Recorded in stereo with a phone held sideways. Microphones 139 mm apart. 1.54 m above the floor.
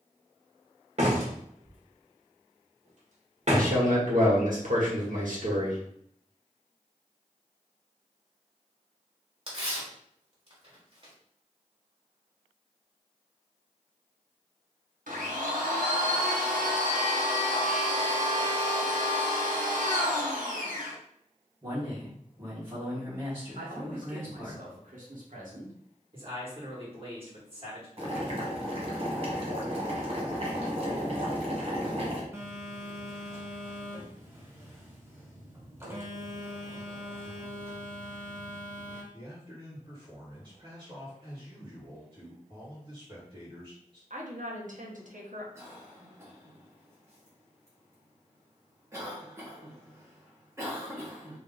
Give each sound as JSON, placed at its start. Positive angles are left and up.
{"t": 1.0, "sound": "a door slam", "side_deg": -55, "distance_m": 1.3}
{"t": 3.5, "sound": "a man speaking", "side_deg": -70, "distance_m": 1.6}
{"t": 9.5, "sound": "tearing paper", "side_deg": -45, "distance_m": 1.7}
{"t": 15.1, "sound": "a blender", "side_deg": -75, "distance_m": 0.9}
{"t": 21.6, "sound": "a man speaking", "side_deg": -35, "distance_m": 1.6}
{"t": 23.6, "sound": "a man speaking", "side_deg": -80, "distance_m": 1.4}
{"t": 26.1, "sound": "a man speaking", "side_deg": -45, "distance_m": 1.8}
{"t": 28.0, "sound": "boiling", "side_deg": -50, "distance_m": 1.3}
{"t": 32.3, "sound": "a phone buzzing", "side_deg": -20, "distance_m": 1.5}
{"t": 39.1, "sound": "a man speaking", "side_deg": -40, "distance_m": 1.9}
{"t": 44.1, "sound": "a woman speaking", "side_deg": -70, "distance_m": 0.9}
{"t": 45.5, "sound": "a cough", "side_deg": -20, "distance_m": 1.3}